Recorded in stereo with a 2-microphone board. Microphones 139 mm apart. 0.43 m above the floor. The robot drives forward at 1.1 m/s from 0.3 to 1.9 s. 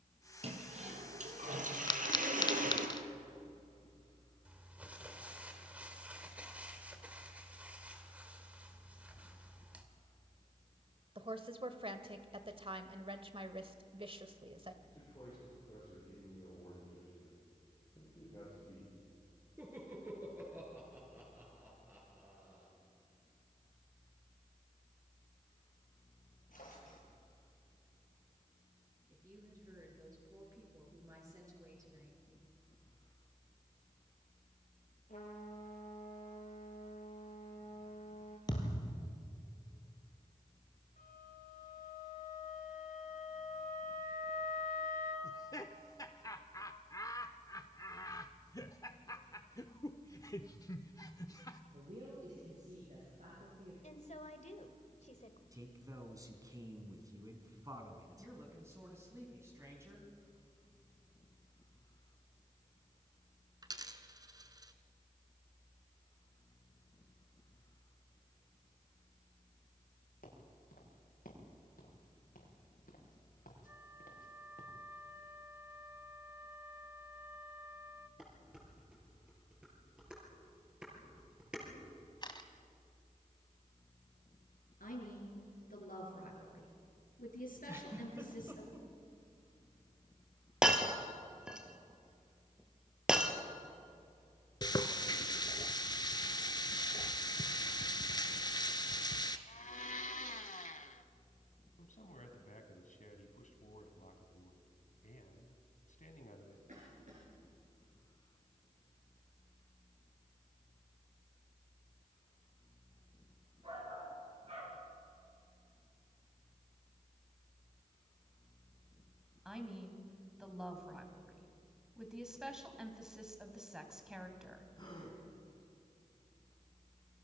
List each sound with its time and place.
0.4 s a toilet flushing: 50° right (ahead or behind), 3.5 m; by 2.9 s 75° right (ahead or behind), 2.5 m
1.9 s a pop: 30° left (ahead or behind), 1.1 m
4.5 s crumpling: 10° right (ahead or behind), 1.8 m
11.2 s a woman speaking: 40° right (ahead or behind), 1.5 m
14.8 s a man speaking: 20° left (ahead or behind), 8.5 m
19.6 s laughter: 15° right (ahead or behind), 6.5 m
26.5 s a drawer: 75° left (ahead or behind), 5.5 m
29.1 s a woman speaking: 25° right (ahead or behind), 6.5 m
35.1 s a trumpet: 70° left (ahead or behind), 5.5 m
38.5 s a thud: 30° left (ahead or behind), 3 m
41.0 s a flute: 75° left (ahead or behind), 7 m
45.2 s laughter: 25° left (ahead or behind), 0.9 m
51.7 s a man speaking: 60° right (ahead or behind), 6.5 m
53.8 s a woman speaking: 55° left (ahead or behind), 1.8 m
55.5 s a man speaking: 25° right (ahead or behind), 3 m
58.1 s a man speaking: 20° right (ahead or behind), 3.5 m
63.6 s a dropped coin: 30° right (ahead or behind), 1.3 m
70.2 s footsteps: 85° left, 8 m; by 74.7 s 75° left (ahead or behind), 5.5 m
73.7 s a flute: 20° right (ahead or behind), 2 m
78.2 s dishes clattering: 5° right (ahead or behind), 5.5 m
82.2 s a camera shutter: 30° left (ahead or behind), 1.6 m
84.8 s a woman speaking: 80° left, 6 m
87.7 s a giggle: 20° right (ahead or behind), 2 m
90.6 s breaking glass: 5° right (ahead or behind), 1.9 m
94.6 s frying: 30° left (ahead or behind), 1.0 m
99.5 s a blender: 65° left (ahead or behind), 1.0 m
101.8 s a man speaking: 65° left (ahead or behind), 3 m
106.7 s a cough: 60° right (ahead or behind), 6.5 m
113.6 s a shout: 45° right (ahead or behind), 7.5 m
119.5 s a woman speaking: 5° right (ahead or behind), 3 m
124.8 s a gasp: 35° left (ahead or behind), 5 m